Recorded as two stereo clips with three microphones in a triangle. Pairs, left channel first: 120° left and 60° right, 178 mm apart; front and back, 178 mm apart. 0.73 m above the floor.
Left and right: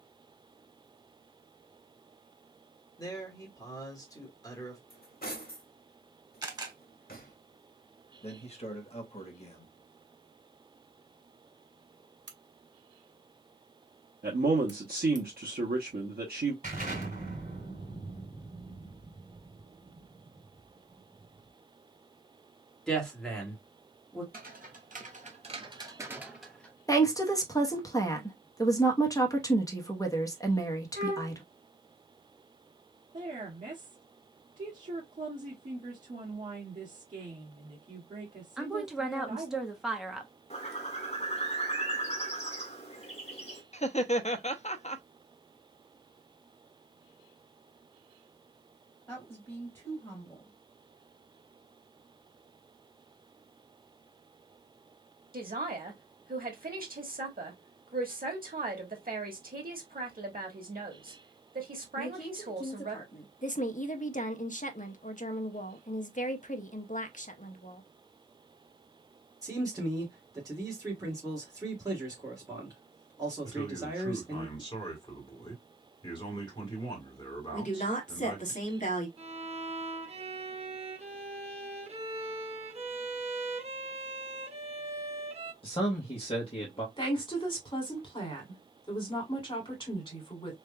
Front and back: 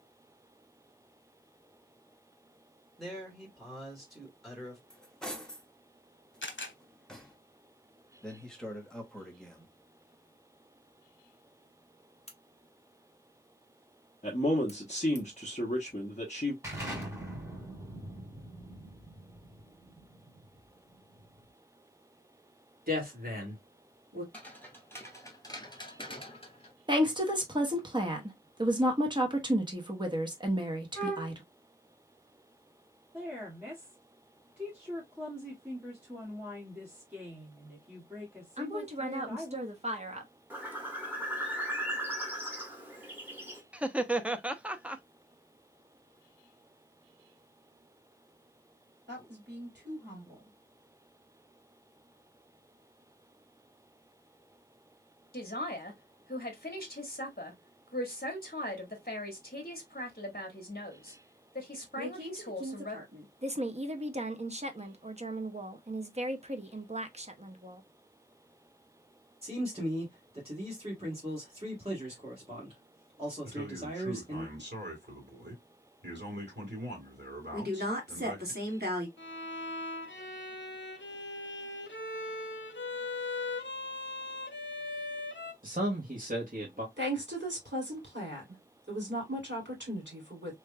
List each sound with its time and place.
3.0 s a man speaking: 90° left, 1.1 m
4.9 s cutlery clinking: 85° left, 0.8 m
6.4 s a camera shutter: 5° left, 0.8 m
8.2 s a man speaking: 85° left, 1.0 m
12.3 s a crack: 55° right, 0.9 m
14.2 s a man speaking: 45° right, 0.9 m
16.6 s an explosion: 105° right, 2.5 m
22.9 s a woman speaking: 155° right, 1.9 m
24.3 s footsteps: 80° right, 1.2 m; by 26.7 s 40° left, 0.9 m
26.9 s a woman speaking: 165° left, 0.9 m
30.9 s a flute: 80° right, 1.7 m
33.1 s a woman speaking: 95° right, 1.8 m
38.6 s a woman speaking: 145° right, 0.9 m
40.5 s a bird: 105° left, 1.2 m
43.7 s laughter: 100° left, 0.5 m
49.1 s a woman speaking: 165° right, 2.5 m
55.3 s a man speaking: 30° right, 1.3 m
62.0 s a woman speaking: 175° left, 1.3 m
63.4 s a woman speaking: 140° left, 0.6 m
69.4 s a man speaking: 130° right, 1.7 m
73.5 s a man speaking: 175° right, 2.5 m
77.5 s a woman speaking: 160° left, 1.9 m
79.2 s a violin: 5° right, 0.7 m
85.6 s a man speaking: 170° left, 1.1 m
87.0 s a woman speaking: 175° right, 2.5 m